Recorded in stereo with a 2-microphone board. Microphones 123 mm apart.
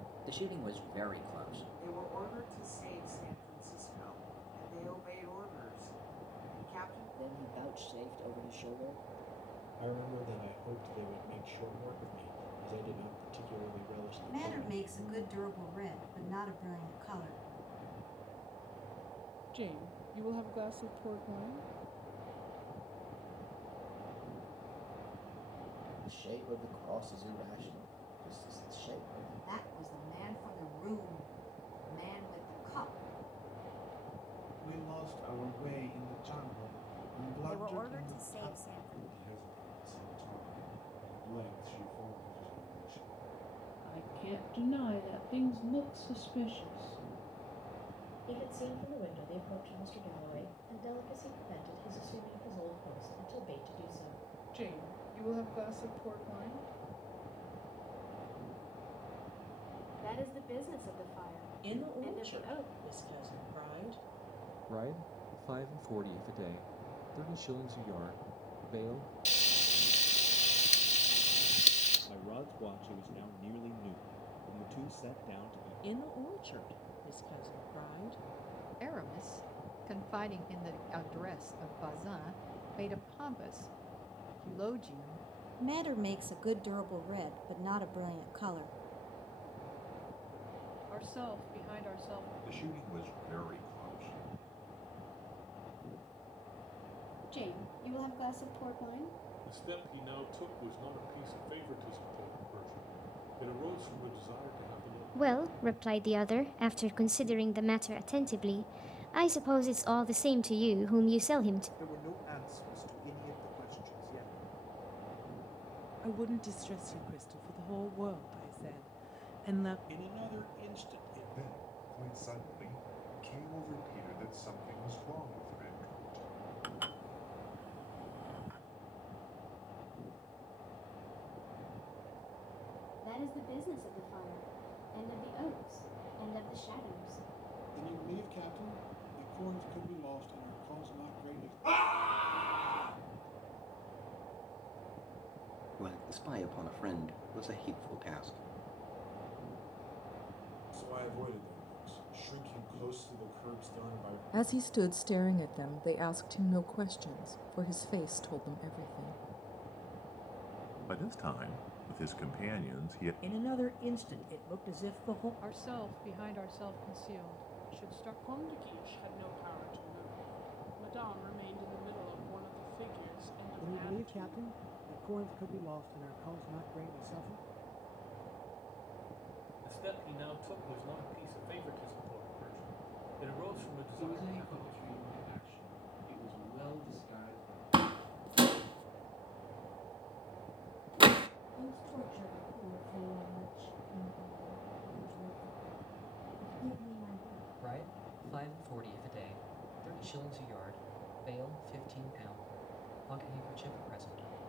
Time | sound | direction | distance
0.3 | a man speaking | 35° right (ahead or behind) | 2 m
1.8 | a woman speaking | 15° left (ahead or behind) | 9 m
7.2 | a man speaking | 70° right (ahead or behind) | 1.7 m
9.8 | a man speaking | 65° right (ahead or behind) | 3 m
14.3 | a woman speaking | centre (ahead or behind) | 7 m
19.5 | a woman speaking | 50° right (ahead or behind) | 0.5 m
26.0 | a man speaking | 35° right (ahead or behind) | 3.5 m
29.5 | a woman speaking | 30° left (ahead or behind) | 8.5 m
34.6 | a man speaking | 50° left (ahead or behind) | 3.5 m
37.5 | a woman speaking | 15° left (ahead or behind) | 0.8 m
39.1 | a man speaking | 35° left (ahead or behind) | 5 m
43.9 | a woman speaking | 55° left (ahead or behind) | 1.4 m
48.3 | a woman speaking | 80° left | 3 m
54.5 | a woman speaking | 5° right (ahead or behind) | 4 m
60.0 | a woman speaking | 15° left (ahead or behind) | 4 m
61.6 | a woman speaking | 50° right (ahead or behind) | 4 m
64.7 | a man speaking | 30° right (ahead or behind) | 0.9 m
69.2 | frying | 70° left (ahead or behind) | 1.4 m
72.1 | a man speaking | 60° left (ahead or behind) | 0.7 m
75.8 | a woman speaking | 45° left (ahead or behind) | 0.6 m
78.8 | a woman speaking | 10° right (ahead or behind) | 1.1 m
85.6 | a woman speaking | 45° right (ahead or behind) | 1.0 m
90.9 | a woman speaking | 10° right (ahead or behind) | 1.8 m
92.5 | a man speaking | 5° left (ahead or behind) | 7.5 m
97.3 | a woman speaking | 50° left (ahead or behind) | 2.5 m
99.5 | a man speaking | 40° right (ahead or behind) | 3 m
105.2 | a woman speaking | 5° right (ahead or behind) | 0.6 m
111.8 | a man speaking | 30° left (ahead or behind) | 1.9 m
116.0 | a woman speaking | 5° right (ahead or behind) | 0.5 m
119.9 | a man speaking | 60° right (ahead or behind) | 1.9 m
121.3 | a man speaking | 10° left (ahead or behind) | 5 m
126.6 | dishes clattering | 15° right (ahead or behind) | 0.5 m
133.0 | a woman speaking | 35° left (ahead or behind) | 2.5 m
137.8 | a man speaking | 60° left (ahead or behind) | 2.5 m
141.6 | a scream | 70° left (ahead or behind) | 3 m
145.8 | a man speaking | 10° right (ahead or behind) | 1.8 m
150.7 | a man speaking | 65° right (ahead or behind) | 3.5 m
154.3 | a woman speaking | 35° left (ahead or behind) | 0.7 m
160.9 | a man speaking | 20° left (ahead or behind) | 0.8 m
163.2 | a man speaking | 20° left (ahead or behind) | 1.0 m
165.4 | a woman speaking | 10° right (ahead or behind) | 1.0 m
168.2 | a woman speaking | 40° right (ahead or behind) | 1.4 m
173.6 | a man speaking | 20° right (ahead or behind) | 0.6 m
179.6 | a man speaking | 20° right (ahead or behind) | 4 m
183.9 | a man speaking | 45° left (ahead or behind) | 7.5 m
187.7 | a door slam | 40° right (ahead or behind) | 1.0 m
191.6 | a woman speaking | 10° left (ahead or behind) | 6 m
197.6 | a man speaking | 5° left (ahead or behind) | 4.5 m